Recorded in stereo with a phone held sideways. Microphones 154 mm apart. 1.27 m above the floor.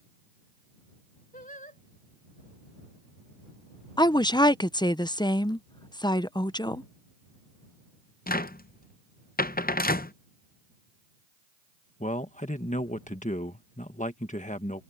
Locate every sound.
1.3 s singing: 60° left (ahead or behind)
4.0 s a woman speaking: 30° left (ahead or behind)
8.3 s a cupboard door: 75° left (ahead or behind)
12.0 s a man speaking: 55° left (ahead or behind)